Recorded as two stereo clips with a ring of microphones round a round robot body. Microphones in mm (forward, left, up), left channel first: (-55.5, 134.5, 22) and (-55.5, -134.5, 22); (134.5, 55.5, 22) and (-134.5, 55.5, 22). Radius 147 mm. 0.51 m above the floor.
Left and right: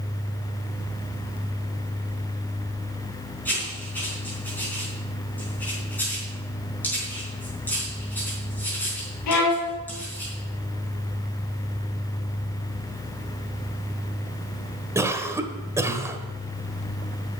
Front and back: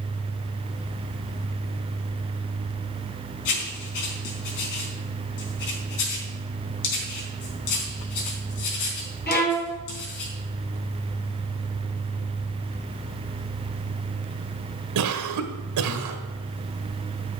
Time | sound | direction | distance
3.5 | writing | 5° left | 4 m
9.3 | a violin | 55° left | 5.5 m
14.9 | a cough | 170° right | 1.9 m